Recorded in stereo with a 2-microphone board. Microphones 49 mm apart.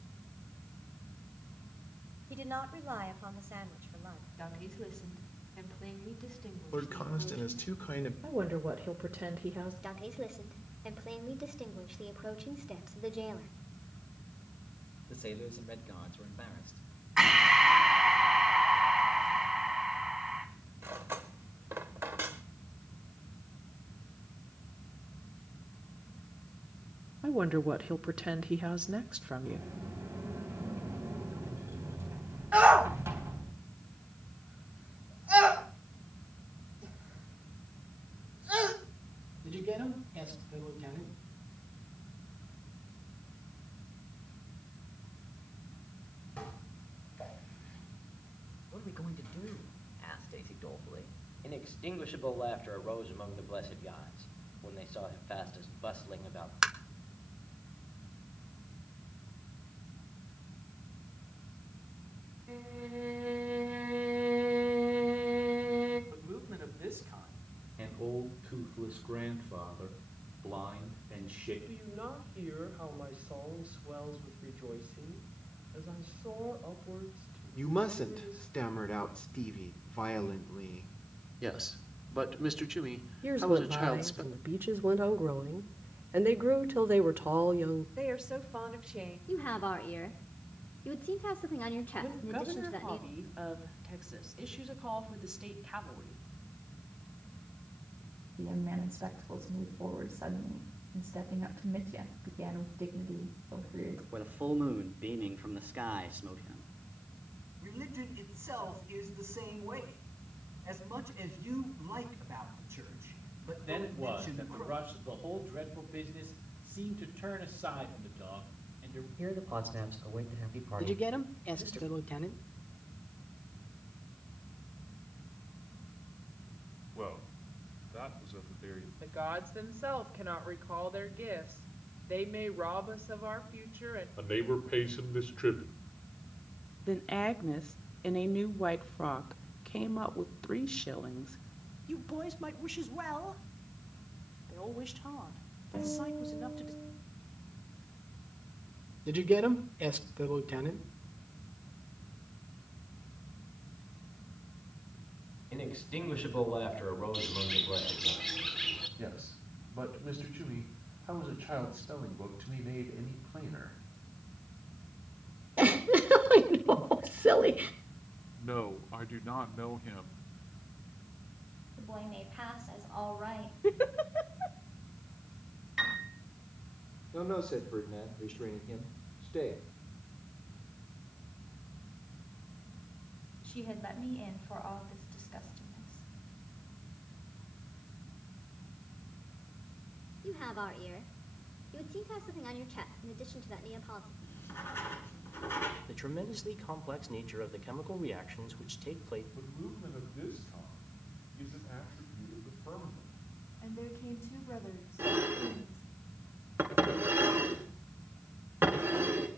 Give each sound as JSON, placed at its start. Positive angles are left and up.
{"t": 2.3, "sound": "a woman speaking", "side_deg": -60, "distance_m": 2.0}
{"t": 4.4, "sound": "a woman speaking", "side_deg": 15, "distance_m": 3.0}
{"t": 6.7, "sound": "a man speaking", "side_deg": 45, "distance_m": 1.3}
{"t": 8.2, "sound": "a woman speaking", "side_deg": -45, "distance_m": 1.3}
{"t": 9.8, "sound": "a woman speaking", "side_deg": -10, "distance_m": 1.7}
{"t": 15.1, "sound": "a man speaking", "side_deg": 35, "distance_m": 1.8}
{"t": 17.2, "sound": "breathing", "side_deg": -10, "distance_m": 1.9}
{"t": 20.8, "sound": "cutlery clinking", "side_deg": -55, "distance_m": 1.1}
{"t": 27.2, "sound": "a woman speaking", "side_deg": -25, "distance_m": 0.7}
{"t": 29.4, "sound": "a sliding door", "side_deg": -70, "distance_m": 4.0}
{"t": 32.5, "sound": "a shout", "side_deg": -30, "distance_m": 2.5}
{"t": 39.4, "sound": "a man speaking", "side_deg": -35, "distance_m": 3.0}
{"t": 46.4, "sound": "dishes clattering", "side_deg": 30, "distance_m": 7.0}
{"t": 48.7, "sound": "a man speaking", "side_deg": 50, "distance_m": 1.7}
{"t": 51.4, "sound": "a man speaking", "side_deg": 30, "distance_m": 2.0}
{"t": 56.6, "sound": "tapping", "side_deg": -15, "distance_m": 0.6}
{"t": 62.5, "sound": "a violin", "side_deg": -35, "distance_m": 1.4}
{"t": 66.1, "sound": "a man speaking", "side_deg": -55, "distance_m": 3.0}
{"t": 67.8, "sound": "a man speaking", "side_deg": -30, "distance_m": 2.0}
{"t": 71.7, "sound": "a woman speaking", "side_deg": -30, "distance_m": 3.0}
{"t": 77.5, "sound": "a man speaking", "side_deg": 25, "distance_m": 1.2}
{"t": 81.4, "sound": "a man speaking", "side_deg": -10, "distance_m": 1.5}
{"t": 83.2, "sound": "a woman speaking", "side_deg": -50, "distance_m": 1.1}
{"t": 88.0, "sound": "a woman speaking", "side_deg": -20, "distance_m": 1.6}
{"t": 89.3, "sound": "a woman speaking", "side_deg": 40, "distance_m": 1.0}
{"t": 92.0, "sound": "a woman speaking", "side_deg": -15, "distance_m": 2.5}
{"t": 98.4, "sound": "a woman speaking", "side_deg": -70, "distance_m": 3.0}
{"t": 104.1, "sound": "a man speaking", "side_deg": -40, "distance_m": 1.4}
{"t": 107.6, "sound": "a man speaking", "side_deg": -70, "distance_m": 4.0}
{"t": 113.7, "sound": "a man speaking", "side_deg": -45, "distance_m": 2.5}
{"t": 119.2, "sound": "a man speaking", "side_deg": -45, "distance_m": 3.0}
{"t": 120.8, "sound": "a man speaking", "side_deg": 35, "distance_m": 0.8}
{"t": 127.0, "sound": "a man speaking", "side_deg": -5, "distance_m": 1.7}
{"t": 129.0, "sound": "a woman speaking", "side_deg": -50, "distance_m": 1.3}
{"t": 134.2, "sound": "a man speaking", "side_deg": 25, "distance_m": 2.0}
{"t": 136.9, "sound": "a woman speaking", "side_deg": 15, "distance_m": 0.8}
{"t": 141.9, "sound": "a woman speaking", "side_deg": -5, "distance_m": 1.3}
{"t": 145.7, "sound": "a guitar", "side_deg": 20, "distance_m": 9.5}
{"t": 149.1, "sound": "a man speaking", "side_deg": -35, "distance_m": 1.4}
{"t": 155.5, "sound": "a man speaking", "side_deg": 25, "distance_m": 3.5}
{"t": 157.1, "sound": "a bird", "side_deg": 10, "distance_m": 1.6}
{"t": 159.0, "sound": "a man speaking", "side_deg": -40, "distance_m": 2.5}
{"t": 165.6, "sound": "a giggle", "side_deg": -40, "distance_m": 1.3}
{"t": 168.4, "sound": "a man speaking", "side_deg": 35, "distance_m": 0.9}
{"t": 171.8, "sound": "a woman speaking", "side_deg": -10, "distance_m": 3.5}
{"t": 173.6, "sound": "a giggle", "side_deg": 40, "distance_m": 0.7}
{"t": 175.8, "sound": "a piano", "side_deg": -10, "distance_m": 9.0}
{"t": 177.1, "sound": "a man speaking", "side_deg": 20, "distance_m": 1.7}
{"t": 183.4, "sound": "a woman speaking", "side_deg": 25, "distance_m": 3.0}
{"t": 190.2, "sound": "a woman speaking", "side_deg": 20, "distance_m": 1.2}
{"t": 194.2, "sound": "writing", "side_deg": 60, "distance_m": 3.0}
{"t": 195.9, "sound": "a man speaking", "side_deg": -5, "distance_m": 1.5}
{"t": 199.3, "sound": "a man speaking", "side_deg": 40, "distance_m": 3.5}
{"t": 203.6, "sound": "a woman speaking", "side_deg": 70, "distance_m": 3.0}
{"t": 205.0, "sound": "dishes clattering", "side_deg": -55, "distance_m": 3.5}